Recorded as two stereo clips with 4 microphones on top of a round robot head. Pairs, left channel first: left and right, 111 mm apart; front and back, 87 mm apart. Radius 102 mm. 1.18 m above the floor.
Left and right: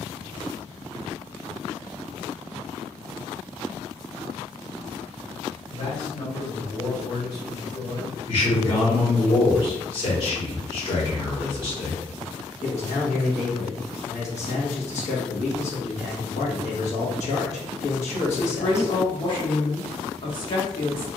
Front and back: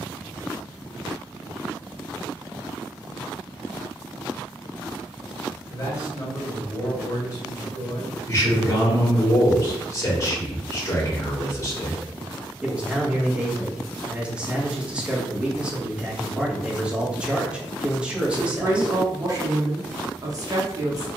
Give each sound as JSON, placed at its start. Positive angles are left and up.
{"t": 5.7, "sound": "a man speaking", "azimuth_deg": 45, "distance_m": 1.5}
{"t": 8.3, "sound": "a man speaking", "azimuth_deg": 55, "distance_m": 1.6}
{"t": 12.6, "sound": "a man speaking", "azimuth_deg": 105, "distance_m": 1.1}
{"t": 18.4, "sound": "a woman speaking", "azimuth_deg": 130, "distance_m": 1.2}